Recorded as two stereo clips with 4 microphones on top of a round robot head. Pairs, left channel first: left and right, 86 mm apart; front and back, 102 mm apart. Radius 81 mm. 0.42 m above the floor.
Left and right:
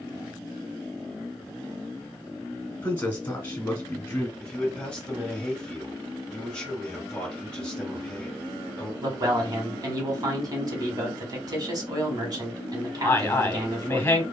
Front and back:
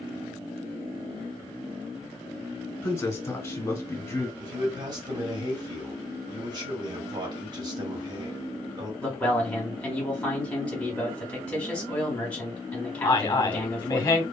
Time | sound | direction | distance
2.8 | a man speaking | 40° left | 1.2 m
4.4 | a man speaking | 165° left | 1.6 m
9.0 | a man speaking | 70° right | 1.4 m
13.0 | a man speaking | 45° left | 1.0 m